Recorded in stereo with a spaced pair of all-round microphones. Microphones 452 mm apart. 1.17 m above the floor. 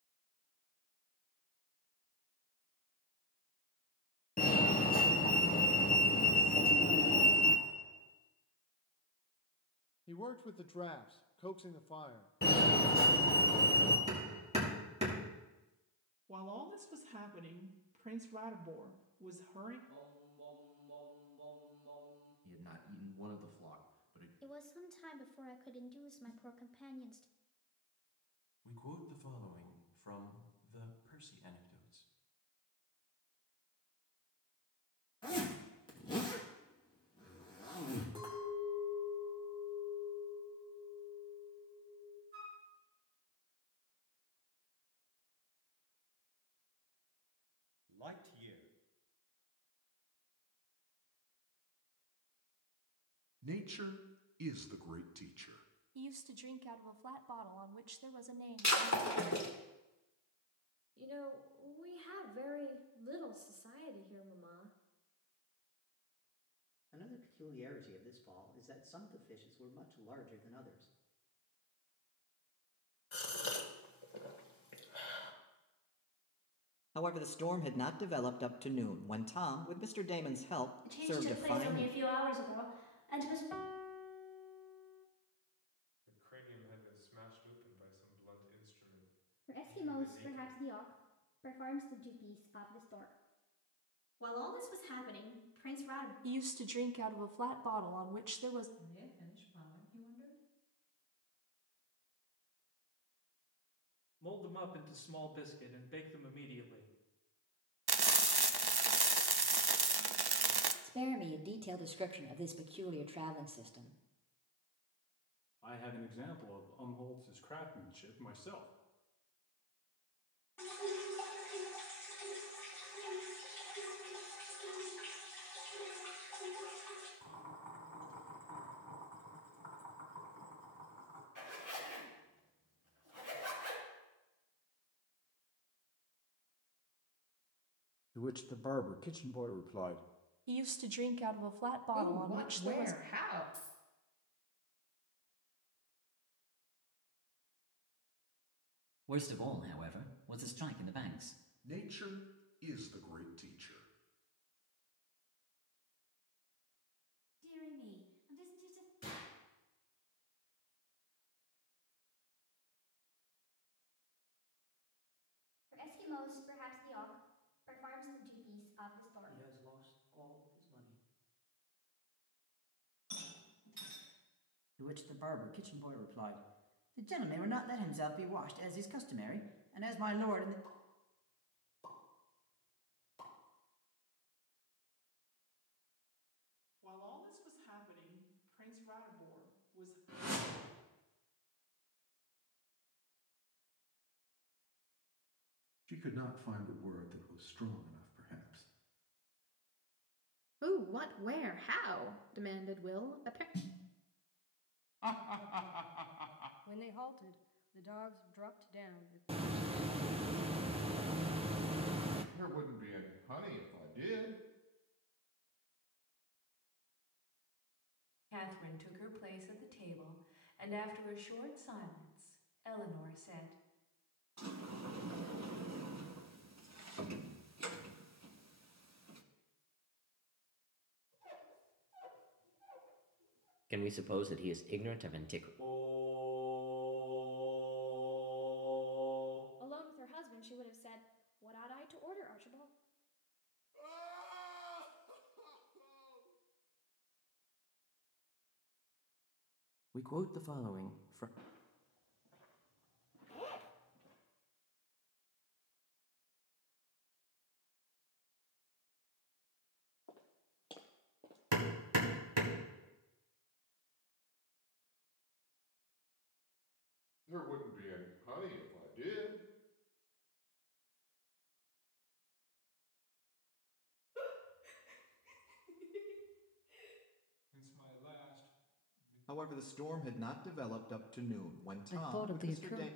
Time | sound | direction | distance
4.4 | a fire alarm | 20° left (ahead or behind) | 0.9 m
10.1 | a man speaking | 10° left (ahead or behind) | 0.5 m
12.4 | a fire alarm | 20° left (ahead or behind) | 1.5 m
14.1 | hammering | 15° right (ahead or behind) | 2 m
16.3 | a woman speaking | 15° right (ahead or behind) | 0.8 m
19.9 | singing | 35° right (ahead or behind) | 5 m
22.4 | a man speaking | 50° right (ahead or behind) | 1.7 m
24.4 | a woman speaking | centre (ahead or behind) | 0.8 m
26.3 | a snare drum | 10° right (ahead or behind) | 2.5 m
28.6 | a man speaking | 60° left (ahead or behind) | 1.5 m
35.2 | a zipper | 10° left (ahead or behind) | 2 m
38.1 | a clink | 10° right (ahead or behind) | 2.5 m
42.3 | a flute | 70° right (ahead or behind) | 3 m
47.9 | a man speaking | 65° right (ahead or behind) | 0.9 m
53.4 | a man speaking | 45° right (ahead or behind) | 0.8 m
56.0 | a woman speaking | 55° right (ahead or behind) | 0.6 m
58.6 | breaking glass | 35° left (ahead or behind) | 2.0 m
61.0 | a woman speaking | 30° right (ahead or behind) | 1.2 m
66.9 | a man speaking | 5° left (ahead or behind) | 2 m
73.1 | a gasp | 80° left | 1.4 m
77.0 | a man speaking | 15° left (ahead or behind) | 0.6 m
80.8 | a woman speaking | 50° right (ahead or behind) | 5 m
83.5 | a piano | centre (ahead or behind) | 0.6 m
86.1 | a man speaking | 85° right | 3.5 m
89.5 | a woman speaking | 25° left (ahead or behind) | 0.7 m
94.2 | a woman speaking | 30° left (ahead or behind) | 2.5 m
96.2 | a woman speaking | 40° right (ahead or behind) | 0.8 m
98.8 | a woman speaking | 15° left (ahead or behind) | 5.5 m
104.2 | a man speaking | 25° left (ahead or behind) | 2 m
107.9 | frying | 55° right (ahead or behind) | 0.5 m
110.8 | a woman speaking | 10° right (ahead or behind) | 1.0 m
115.6 | a man speaking | 10° left (ahead or behind) | 1.9 m
120.6 | dripping | 5° left (ahead or behind) | 4 m
127.2 | boiling | 75° right (ahead or behind) | 3.5 m
131.3 | a zipper | 40° right (ahead or behind) | 4 m
138.2 | a man speaking | 10° left (ahead or behind) | 0.6 m
140.5 | a woman speaking | 70° right (ahead or behind) | 0.7 m
141.9 | a woman speaking | 20° right (ahead or behind) | 1.3 m
143.5 | a dropped coin | 65° right (ahead or behind) | 2.5 m
149.1 | a man speaking | 55° right (ahead or behind) | 0.9 m
151.6 | a man speaking | 35° right (ahead or behind) | 1.6 m
157.4 | a woman speaking | 45° right (ahead or behind) | 2 m
159.0 | a gunshot | 20° left (ahead or behind) | 4.5 m
165.7 | a woman speaking | 90° right | 4.5 m
169.2 | a man speaking | 10° right (ahead or behind) | 4 m
173.1 | a rattle | 45° right (ahead or behind) | 5.5 m
174.8 | a man speaking | 50° right (ahead or behind) | 0.9 m
180.6 | a pop | 10° left (ahead or behind) | 4.5 m
186.8 | a woman speaking | 70° right (ahead or behind) | 3.5 m
190.1 | a whoosh | 30° right (ahead or behind) | 2 m
195.9 | a man speaking | 65° right (ahead or behind) | 1.5 m
200.6 | a woman speaking | 25° right (ahead or behind) | 0.6 m
203.5 | a snare drum | 20° left (ahead or behind) | 0.8 m
205.0 | laughter | 50° left (ahead or behind) | 1.1 m
206.7 | a woman speaking | 50° left (ahead or behind) | 0.6 m
209.3 | a hiss | 15° right (ahead or behind) | 0.6 m
212.3 | a man speaking | 60° right (ahead or behind) | 1.2 m
218.3 | a woman speaking | 55° left (ahead or behind) | 1.6 m
224.4 | a sliding door | 35° right (ahead or behind) | 0.7 m
231.1 | a squeak | 60° right (ahead or behind) | 2.5 m
233.7 | a man speaking | 20° right (ahead or behind) | 0.5 m
235.6 | singing | 10° right (ahead or behind) | 5 m
239.6 | a woman speaking | 15° left (ahead or behind) | 0.8 m
243.7 | crying | 45° right (ahead or behind) | 1.0 m
249.9 | a man speaking | 10° left (ahead or behind) | 0.6 m
251.4 | footsteps | 70° right (ahead or behind) | 3.5 m
253.3 | a zipper | 15° left (ahead or behind) | 0.6 m
260.1 | footsteps | 40° left (ahead or behind) | 1.5 m
261.5 | hammering | 60° right (ahead or behind) | 1.8 m
267.3 | a man speaking | 15° left (ahead or behind) | 2.5 m
274.1 | a giggle | centre (ahead or behind) | 5 m
277.5 | a man speaking | 45° right (ahead or behind) | 4.5 m
279.3 | a man speaking | 10° left (ahead or behind) | 0.8 m
281.9 | a woman speaking | 20° left (ahead or behind) | 0.6 m